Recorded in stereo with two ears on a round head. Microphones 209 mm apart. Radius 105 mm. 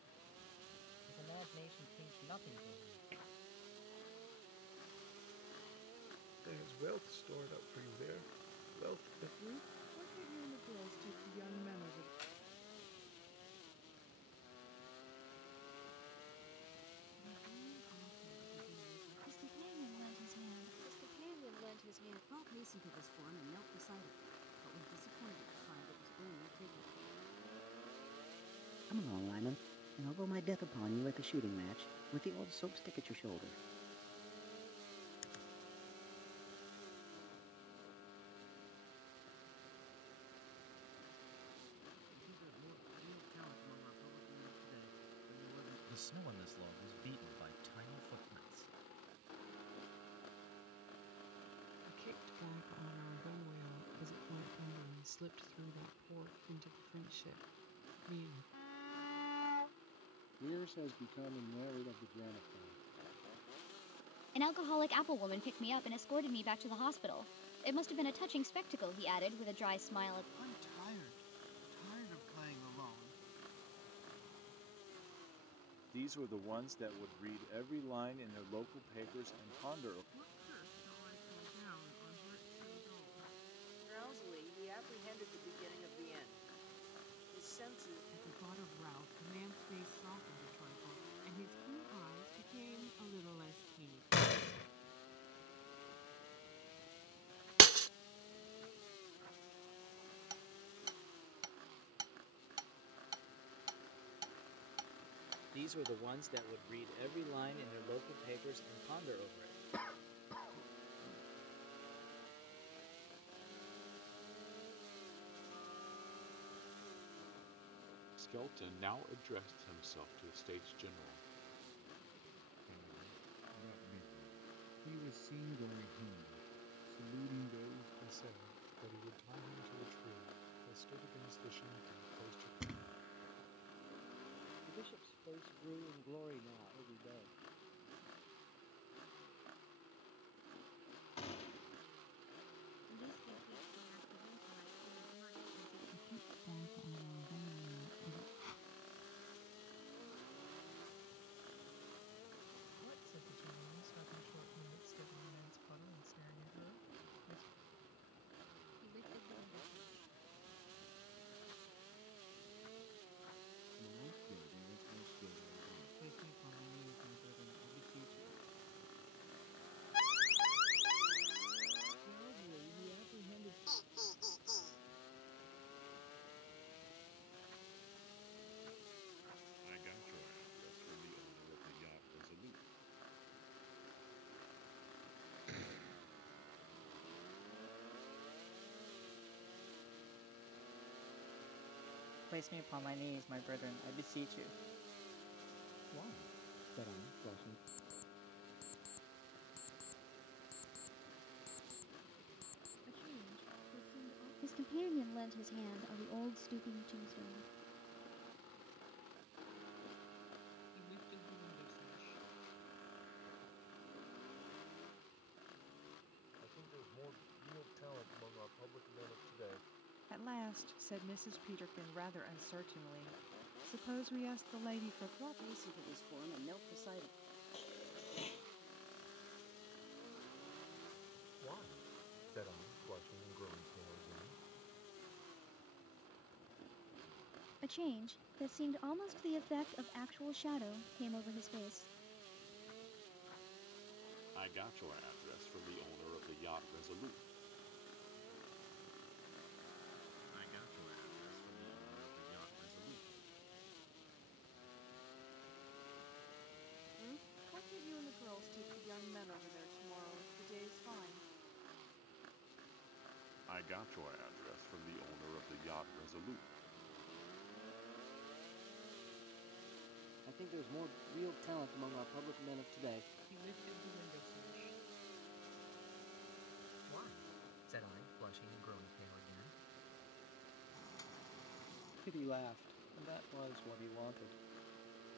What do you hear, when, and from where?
1.1 s a man speaking: 25° left (ahead or behind)
3.1 s a cupboard door: 30° right (ahead or behind)
6.5 s a man speaking: 45° right (ahead or behind)
9.4 s a woman speaking: 5° right (ahead or behind)
12.2 s keys jangling: 70° left (ahead or behind)
17.2 s a woman speaking: 70° left (ahead or behind)
19.3 s a woman speaking: 55° right (ahead or behind)
20.9 s a woman speaking: 5° right (ahead or behind)
22.3 s a woman speaking: 15° right (ahead or behind)
28.9 s a man speaking: 5° right (ahead or behind)
35.2 s a finger snap: 60° left (ahead or behind)
42.1 s a man speaking: 65° right (ahead or behind)
45.9 s a man speaking: 70° right (ahead or behind)
51.9 s a woman speaking: 65° right (ahead or behind)
58.5 s a shout: 65° left (ahead or behind)
60.4 s a man speaking: 25° left (ahead or behind)
64.3 s a woman speaking: 25° left (ahead or behind)
70.4 s a man speaking: 80° left
75.9 s a man speaking: 15° right (ahead or behind)
80.1 s a woman speaking: 55° right (ahead or behind)
83.9 s a woman speaking: centre (ahead or behind)
88.1 s a woman speaking: 5° right (ahead or behind)
94.1 s a gunshot: 45° left (ahead or behind)
97.6 s breaking glass: 60° right (ahead or behind)
100.3 s hammering: 20° right (ahead or behind)
105.5 s a man speaking: 35° right (ahead or behind)
109.7 s a cough: 5° left (ahead or behind)
115.5 s a guitar: 25° left (ahead or behind)
118.2 s a man speaking: 25° right (ahead or behind)
122.7 s a man speaking: 55° right (ahead or behind)
128.0 s a man speaking: 35° right (ahead or behind)
132.6 s a thud: 5° right (ahead or behind)
134.7 s a man speaking: 5° left (ahead or behind)
141.2 s a gunshot: 25° left (ahead or behind)
142.9 s a woman speaking: 55° left (ahead or behind)
145.9 s a woman speaking: 20° left (ahead or behind)
148.4 s a whoosh: 75° left (ahead or behind)
152.8 s a woman speaking: 55° left (ahead or behind)
158.8 s a woman speaking: 55° right (ahead or behind)
163.8 s a man speaking: 40° right (ahead or behind)
166.0 s a man speaking: 25° right (ahead or behind)
169.9 s an alarm: 55° left (ahead or behind)
172.1 s a woman speaking: 25° right (ahead or behind)
173.7 s laughter: 35° left (ahead or behind)
179.6 s a man speaking: 50° right (ahead or behind)
185.5 s a gunshot: 50° right (ahead or behind)
192.3 s a man speaking: 15° right (ahead or behind)
195.9 s a man speaking: 25° left (ahead or behind)
197.7 s an alarm clock: 80° left
202.9 s a woman speaking: 5° left (ahead or behind)
204.4 s a woman speaking: 5° left (ahead or behind)
210.8 s a woman speaking: 45° left (ahead or behind)
216.4 s a man speaking: 15° left (ahead or behind)
220.1 s a woman speaking: 5° right (ahead or behind)
225.2 s a woman speaking: 15° right (ahead or behind)
227.5 s dishes clattering: 25° left (ahead or behind)
231.4 s a man speaking: 10° left (ahead or behind)
237.6 s a woman speaking: 5° right (ahead or behind)
244.3 s a man speaking: 25° right (ahead or behind)
250.3 s a man speaking: 75° right (ahead or behind)
257.0 s a woman speaking: 5° right (ahead or behind)
263.5 s a man speaking: 10° right (ahead or behind)
270.3 s a man speaking: 25° right (ahead or behind)
273.3 s a woman speaking: 40° right (ahead or behind)
276.9 s a man speaking: 60° left (ahead or behind)
280.7 s boiling: 15° left (ahead or behind)
282.1 s a man speaking: 30° left (ahead or behind)